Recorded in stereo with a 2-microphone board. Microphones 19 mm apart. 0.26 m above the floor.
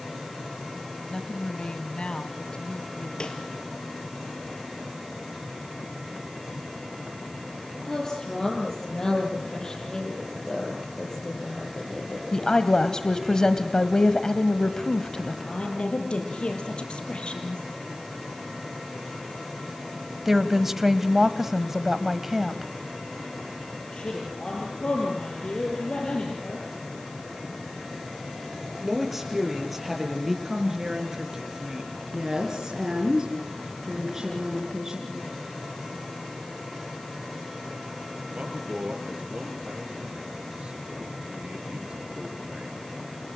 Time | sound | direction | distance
1.1 | a woman speaking | 35° left (ahead or behind) | 1.7 m
3.2 | a snare drum | 45° left (ahead or behind) | 3.5 m
7.8 | a woman speaking | 30° left (ahead or behind) | 9 m
12.3 | a woman speaking | 35° left (ahead or behind) | 1.3 m
15.4 | a woman speaking | 60° left (ahead or behind) | 6 m
20.2 | a woman speaking | 15° right (ahead or behind) | 1.4 m
23.9 | a woman speaking | 55° left (ahead or behind) | 5 m
28.8 | a man speaking | 10° right (ahead or behind) | 5.5 m
30.4 | a woman speaking | 30° right (ahead or behind) | 3.5 m
32.1 | a woman speaking | 25° right (ahead or behind) | 4 m
38.4 | a man speaking | 70° right (ahead or behind) | 4.5 m